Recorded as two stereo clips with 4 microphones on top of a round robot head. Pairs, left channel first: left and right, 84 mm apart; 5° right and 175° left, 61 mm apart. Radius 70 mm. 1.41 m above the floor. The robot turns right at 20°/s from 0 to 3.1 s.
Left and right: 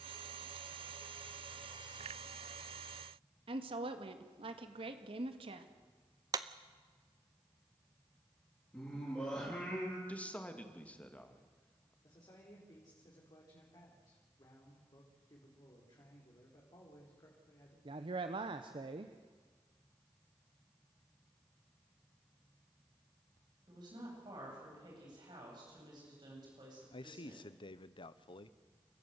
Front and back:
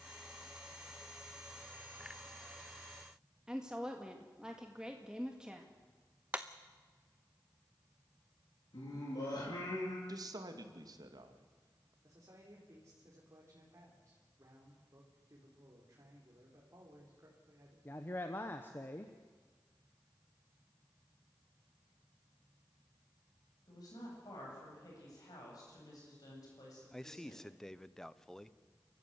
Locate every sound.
3.5 s a woman speaking: 105° right, 1.9 m
6.3 s a clap: 110° right, 0.6 m
8.7 s singing: 10° left, 8.5 m
10.1 s a man speaking: 165° left, 2.5 m
12.0 s a man speaking: 130° left, 4 m
17.9 s a man speaking: 70° right, 0.9 m
23.7 s a woman speaking: 45° right, 8 m
26.9 s a man speaking: 75° left, 0.9 m